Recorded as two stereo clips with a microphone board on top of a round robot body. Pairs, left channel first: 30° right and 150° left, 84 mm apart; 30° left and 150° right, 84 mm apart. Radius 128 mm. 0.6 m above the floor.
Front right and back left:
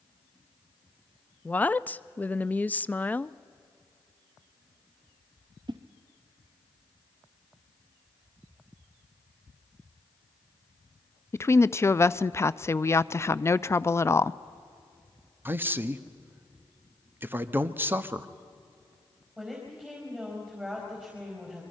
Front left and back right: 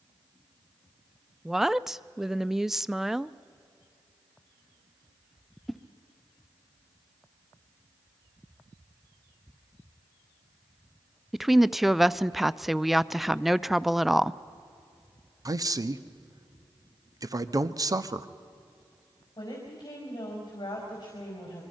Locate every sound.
1.4 s a woman speaking: 70° right, 0.5 m
5.7 s a whoosh: 120° left, 0.8 m
11.3 s a woman speaking: 60° right, 0.6 m
15.4 s a man speaking: 155° right, 1.0 m
19.4 s a woman speaking: 75° left, 4.5 m